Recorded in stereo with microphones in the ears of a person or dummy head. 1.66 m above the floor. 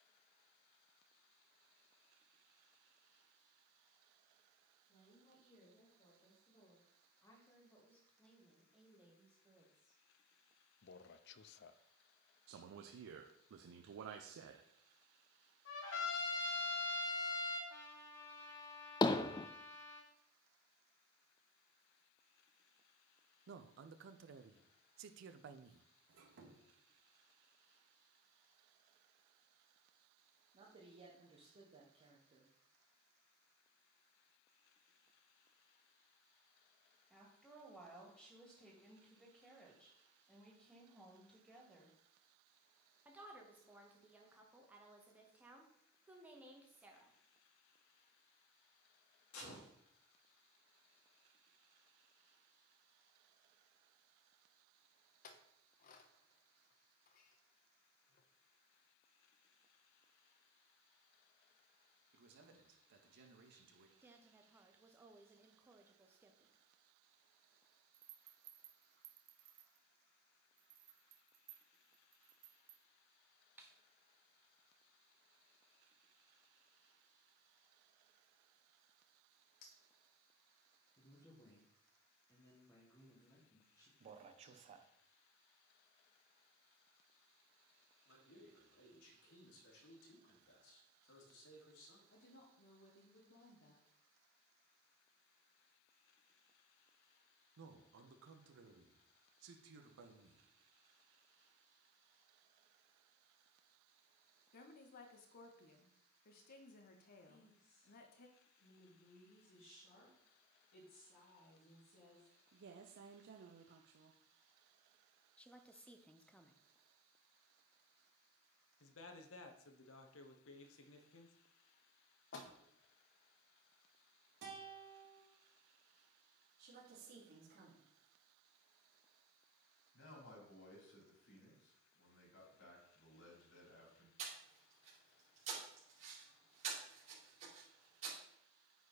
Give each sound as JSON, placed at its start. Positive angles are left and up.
{"t": 4.9, "sound": "a woman speaking", "side_deg": 35, "distance_m": 3.0}
{"t": 10.8, "sound": "a man speaking", "side_deg": 65, "distance_m": 0.6}
{"t": 12.5, "sound": "a man speaking", "side_deg": -70, "distance_m": 0.6}
{"t": 15.7, "sound": "a trumpet", "side_deg": 75, "distance_m": 1.9}
{"t": 17.7, "sound": "a trumpet", "side_deg": 15, "distance_m": 1.3}
{"t": 19.0, "sound": "hammering", "side_deg": 25, "distance_m": 0.6}
{"t": 23.5, "sound": "a man speaking", "side_deg": -65, "distance_m": 0.8}
{"t": 26.1, "sound": "a squeak", "side_deg": -65, "distance_m": 1.5}
{"t": 30.5, "sound": "a man speaking", "side_deg": -30, "distance_m": 1.3}
{"t": 37.1, "sound": "a woman speaking", "side_deg": 0, "distance_m": 2.0}
{"t": 43.0, "sound": "a woman speaking", "side_deg": -10, "distance_m": 1.5}
{"t": 49.3, "sound": "a gunshot", "side_deg": 80, "distance_m": 3.5}
{"t": 55.2, "sound": "a clink", "side_deg": 50, "distance_m": 1.0}
{"t": 62.1, "sound": "a man speaking", "side_deg": -65, "distance_m": 1.6}
{"t": 64.0, "sound": "a woman speaking", "side_deg": -10, "distance_m": 1.0}
{"t": 67.9, "sound": "a rattle", "side_deg": -70, "distance_m": 1.4}
{"t": 73.6, "sound": "a snare drum", "side_deg": -10, "distance_m": 0.9}
{"t": 79.6, "sound": "a clink", "side_deg": 50, "distance_m": 0.9}
{"t": 81.0, "sound": "a man speaking", "side_deg": 20, "distance_m": 1.6}
{"t": 84.0, "sound": "a man speaking", "side_deg": -40, "distance_m": 0.9}
{"t": 88.0, "sound": "a man speaking", "side_deg": 75, "distance_m": 3.0}
{"t": 92.1, "sound": "a woman speaking", "side_deg": 70, "distance_m": 1.5}
{"t": 97.6, "sound": "a man speaking", "side_deg": -75, "distance_m": 1.2}
{"t": 104.5, "sound": "a woman speaking", "side_deg": 55, "distance_m": 1.3}
{"t": 107.3, "sound": "a woman speaking", "side_deg": 65, "distance_m": 3.5}
{"t": 112.5, "sound": "a woman speaking", "side_deg": -65, "distance_m": 0.7}
{"t": 115.4, "sound": "a woman speaking", "side_deg": 5, "distance_m": 0.9}
{"t": 118.8, "sound": "a man speaking", "side_deg": 85, "distance_m": 1.1}
{"t": 122.3, "sound": "a door slam", "side_deg": 65, "distance_m": 1.4}
{"t": 124.4, "sound": "a guitar", "side_deg": -65, "distance_m": 2.5}
{"t": 126.6, "sound": "a woman speaking", "side_deg": -60, "distance_m": 2.5}
{"t": 129.9, "sound": "a man speaking", "side_deg": 85, "distance_m": 4.0}
{"t": 134.2, "sound": "breathing", "side_deg": -40, "distance_m": 4.0}